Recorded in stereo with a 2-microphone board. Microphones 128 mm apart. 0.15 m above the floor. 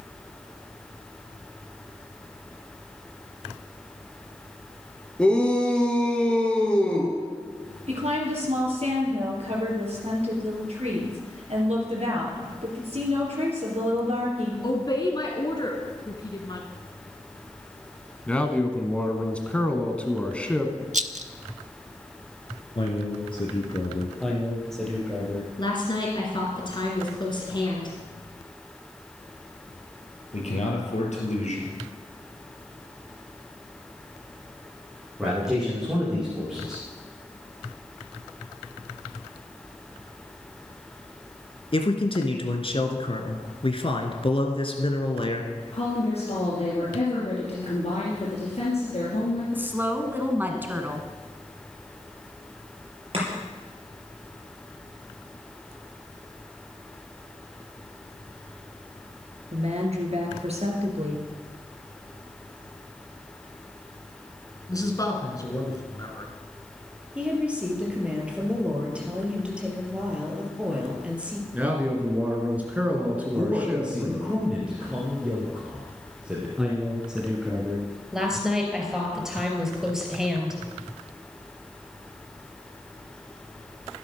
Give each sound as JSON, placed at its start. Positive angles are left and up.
{"t": 5.2, "sound": "a shout", "side_deg": 10, "distance_m": 2.0}
{"t": 7.9, "sound": "a woman speaking", "side_deg": -55, "distance_m": 4.0}
{"t": 14.6, "sound": "a woman speaking", "side_deg": 35, "distance_m": 1.3}
{"t": 18.3, "sound": "a man speaking", "side_deg": 10, "distance_m": 1.4}
{"t": 20.9, "sound": "a rattle", "side_deg": -85, "distance_m": 0.5}
{"t": 22.8, "sound": "a man speaking", "side_deg": 45, "distance_m": 2.0}
{"t": 24.2, "sound": "a man speaking", "side_deg": 5, "distance_m": 5.0}
{"t": 25.6, "sound": "a woman speaking", "side_deg": 40, "distance_m": 2.5}
{"t": 30.3, "sound": "a man speaking", "side_deg": 70, "distance_m": 3.5}
{"t": 35.2, "sound": "a man speaking", "side_deg": -5, "distance_m": 7.0}
{"t": 41.7, "sound": "a man speaking", "side_deg": 45, "distance_m": 1.7}
{"t": 45.7, "sound": "a woman speaking", "side_deg": 55, "distance_m": 4.0}
{"t": 49.5, "sound": "a woman speaking", "side_deg": -15, "distance_m": 1.5}
{"t": 53.1, "sound": "chopping", "side_deg": -50, "distance_m": 4.5}
{"t": 59.5, "sound": "a woman speaking", "side_deg": -60, "distance_m": 3.0}
{"t": 64.7, "sound": "a man speaking", "side_deg": 30, "distance_m": 2.0}
{"t": 67.2, "sound": "a woman speaking", "side_deg": -10, "distance_m": 3.5}
{"t": 71.5, "sound": "a man speaking", "side_deg": -10, "distance_m": 2.5}
{"t": 73.3, "sound": "a man speaking", "side_deg": -10, "distance_m": 3.0}
{"t": 76.6, "sound": "a man speaking", "side_deg": -5, "distance_m": 1.8}
{"t": 78.1, "sound": "a woman speaking", "side_deg": -5, "distance_m": 3.5}